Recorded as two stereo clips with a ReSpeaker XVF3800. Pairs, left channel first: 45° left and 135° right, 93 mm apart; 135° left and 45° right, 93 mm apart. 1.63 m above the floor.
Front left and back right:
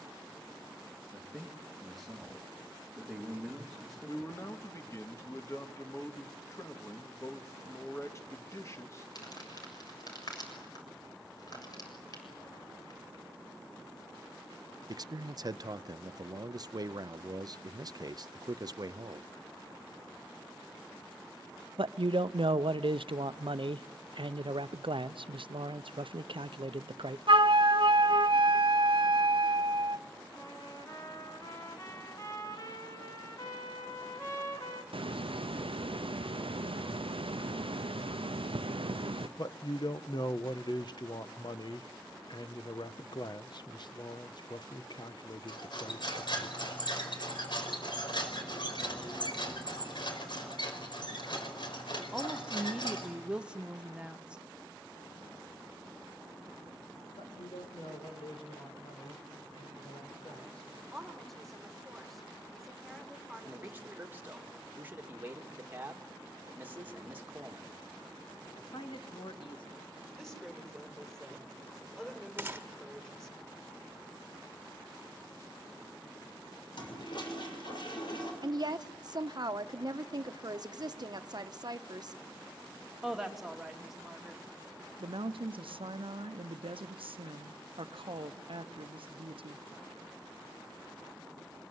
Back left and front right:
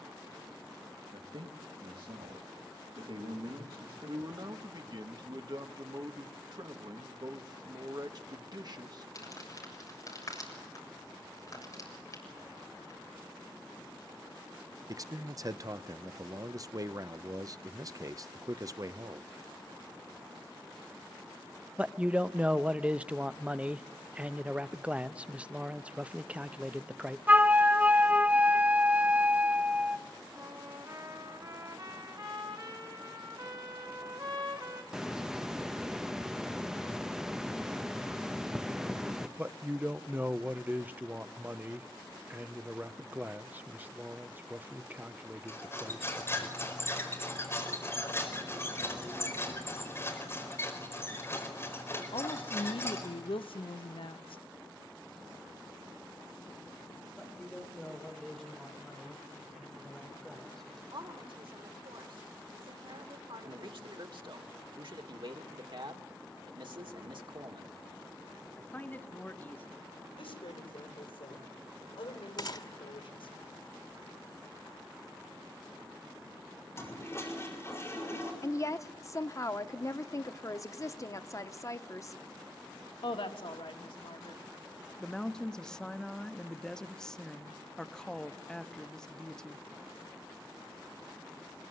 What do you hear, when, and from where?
1.1 s a man speaking: 45° right, 2.5 m
4.1 s a man speaking: 10° right, 1.6 m
9.2 s crumpling: 85° left, 7 m
14.9 s a man speaking: 90° right, 0.5 m
21.8 s a man speaking: 120° right, 0.6 m
27.3 s a flute: 115° right, 0.8 m
30.3 s a trumpet: straight ahead, 3 m
34.9 s a hiss: 130° right, 0.6 m
39.4 s a man speaking: 25° left, 0.8 m
45.5 s cutlery clinking: 75° left, 4.5 m
52.1 s a woman speaking: 145° left, 0.9 m
57.2 s a man speaking: 50° left, 5.5 m
60.9 s a woman speaking: 45° right, 4 m
63.4 s a man speaking: 65° right, 2 m
68.6 s a man speaking: 65° left, 1.9 m
70.1 s a woman speaking: 130° left, 5.5 m
72.4 s a gunshot: 160° left, 2.5 m
76.8 s a toilet flushing: 75° left, 6.5 m
78.4 s a woman speaking: 170° right, 1.1 m
83.0 s a woman speaking: 140° left, 2.5 m
85.0 s a woman speaking: 140° right, 0.8 m